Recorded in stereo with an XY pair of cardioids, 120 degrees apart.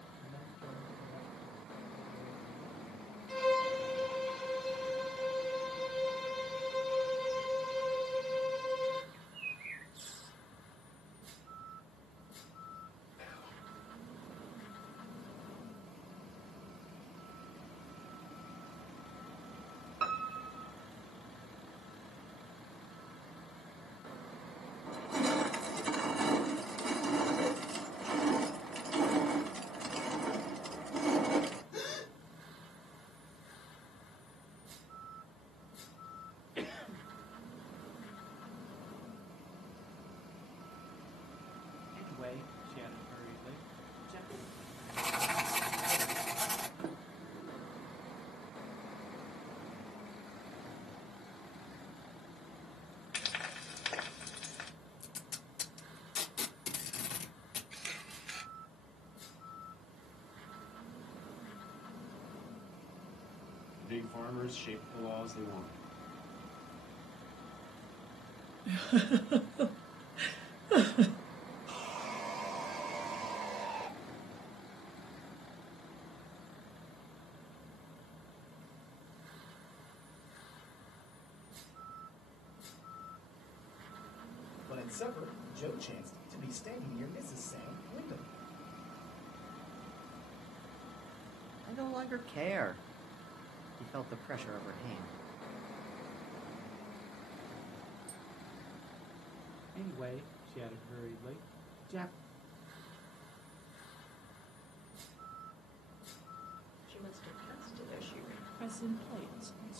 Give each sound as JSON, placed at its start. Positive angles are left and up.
{"t": 0.2, "sound": "a man speaking", "azimuth_deg": 60, "distance_m": 1.3}
{"t": 3.3, "sound": "a violin", "azimuth_deg": 5, "distance_m": 0.7}
{"t": 9.1, "sound": "a bird", "azimuth_deg": -40, "distance_m": 0.8}
{"t": 13.2, "sound": "whispering", "azimuth_deg": 70, "distance_m": 0.9}
{"t": 20.0, "sound": "a piano", "azimuth_deg": -60, "distance_m": 0.7}
{"t": 24.9, "sound": "crushing", "azimuth_deg": -35, "distance_m": 1.0}
{"t": 31.7, "sound": "a gasp", "azimuth_deg": 60, "distance_m": 1.2}
{"t": 36.6, "sound": "a cough", "azimuth_deg": 5, "distance_m": 0.8}
{"t": 42.0, "sound": "a man speaking", "azimuth_deg": -40, "distance_m": 1.0}
{"t": 44.3, "sound": "writing", "azimuth_deg": -15, "distance_m": 0.6}
{"t": 46.8, "sound": "a sliding door", "azimuth_deg": -60, "distance_m": 0.8}
{"t": 53.1, "sound": "frying", "azimuth_deg": 55, "distance_m": 1.2}
{"t": 55.0, "sound": "tape being pulled", "azimuth_deg": 50, "distance_m": 0.8}
{"t": 57.7, "sound": "a camera shutter", "azimuth_deg": -25, "distance_m": 0.7}
{"t": 63.8, "sound": "a man speaking", "azimuth_deg": 65, "distance_m": 1.4}
{"t": 68.7, "sound": "a giggle", "azimuth_deg": -50, "distance_m": 0.5}
{"t": 71.7, "sound": "sawing", "azimuth_deg": -55, "distance_m": 1.0}
{"t": 84.7, "sound": "a man speaking", "azimuth_deg": 65, "distance_m": 1.3}
{"t": 91.7, "sound": "a man speaking", "azimuth_deg": -45, "distance_m": 0.5}
{"t": 98.1, "sound": "tapping", "azimuth_deg": -60, "distance_m": 0.8}
{"t": 99.8, "sound": "a man speaking", "azimuth_deg": -10, "distance_m": 0.5}
{"t": 106.9, "sound": "a woman speaking", "azimuth_deg": 60, "distance_m": 1.2}
{"t": 108.6, "sound": "a woman speaking", "azimuth_deg": -30, "distance_m": 0.6}